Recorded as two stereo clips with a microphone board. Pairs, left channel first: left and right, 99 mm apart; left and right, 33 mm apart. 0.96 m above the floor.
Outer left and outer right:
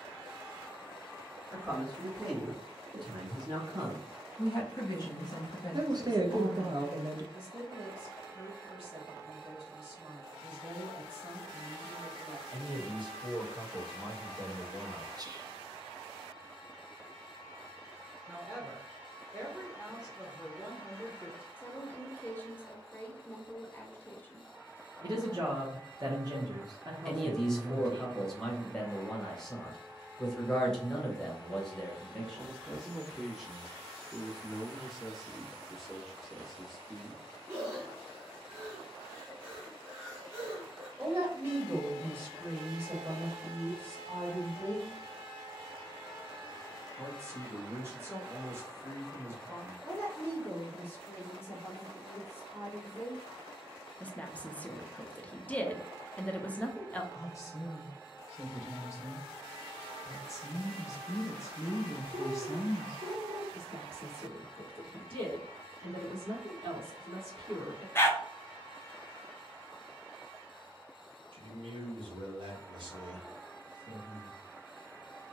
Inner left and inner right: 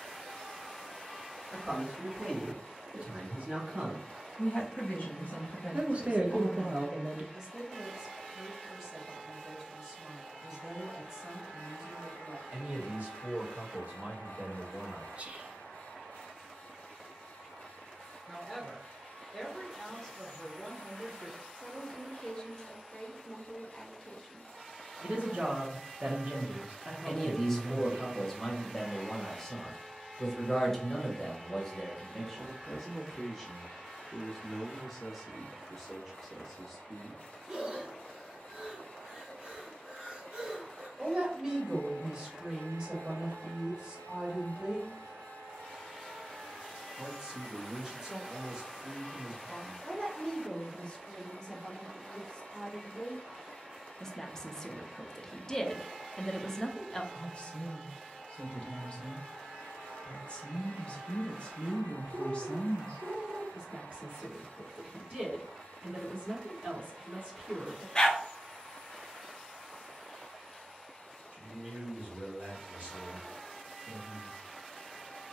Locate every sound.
1.5 s a man speaking: 20° right (ahead or behind), 1.4 m; by 4.0 s 30° right (ahead or behind), 1.1 m
4.4 s a woman speaking: 45° left (ahead or behind), 1.2 m
5.7 s a woman speaking: 40° right (ahead or behind), 0.6 m
7.3 s a woman speaking: 15° right (ahead or behind), 1.6 m
12.5 s a man speaking: 50° right (ahead or behind), 1.2 m
15.2 s whispering: 40° right (ahead or behind), 0.5 m
18.3 s a woman speaking: 10° right (ahead or behind), 0.6 m
21.6 s a woman speaking: 20° left (ahead or behind), 0.8 m
25.0 s a woman speaking: 40° right (ahead or behind), 0.8 m
27.1 s a man speaking: 5° left (ahead or behind), 0.9 m
32.4 s a man speaking: centre (ahead or behind), 1.2 m
37.5 s breathing: 25° right (ahead or behind), 1.1 m
41.0 s a woman speaking: 20° right (ahead or behind), 1.4 m
47.0 s a man speaking: 25° right (ahead or behind), 1.2 m
49.9 s a woman speaking: 25° left (ahead or behind), 0.9 m
54.0 s a woman speaking: 15° left (ahead or behind), 0.5 m
57.1 s a woman speaking: 30° left (ahead or behind), 1.0 m
62.1 s a bird: 50° right (ahead or behind), 1.0 m
63.5 s a woman speaking: 55° right (ahead or behind), 1.3 m
68.0 s a dog barking: 25° left (ahead or behind), 0.5 m
71.3 s a man speaking: 50° right (ahead or behind), 1.6 m